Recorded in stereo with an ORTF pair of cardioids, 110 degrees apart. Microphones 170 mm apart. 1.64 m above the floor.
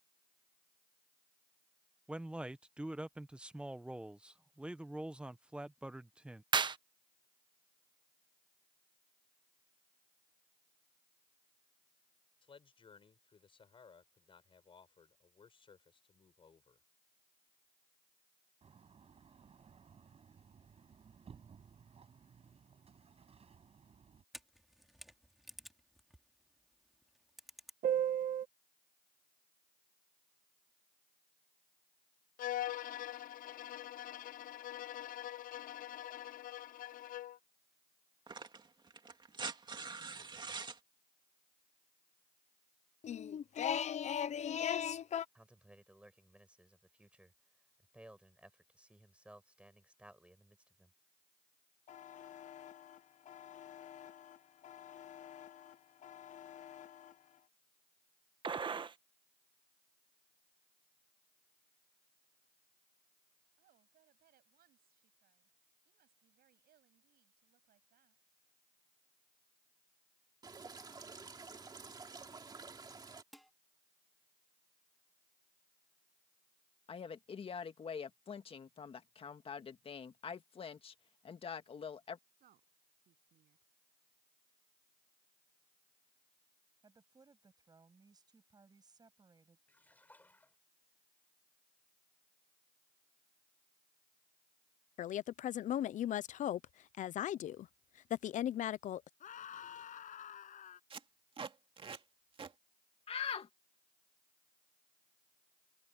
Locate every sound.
2.1 s a man speaking: 5° right
6.5 s a clap: 30° right
12.4 s a man speaking: 30° left
18.6 s a door slam: 35° right
24.3 s a camera shutter: straight ahead
27.8 s a piano: 55° right
32.4 s a violin: 60° left
38.3 s tearing paper: 25° right
43.0 s singing: 45° left
45.4 s a man speaking: 5° right
51.9 s a buzzer: 50° left
58.4 s a gunshot: 30° right
63.6 s a woman speaking: 65° right
70.4 s dripping: 25° right
73.3 s dishes clattering: straight ahead
76.9 s a woman speaking: 35° left
82.3 s a woman speaking: 60° right
86.8 s a woman speaking: 25° right
89.7 s a splash: 10° left
95.0 s a woman speaking: 50° left
99.2 s a scream: 50° left
100.9 s tape being pulled: 35° right
103.1 s a shout: 35° left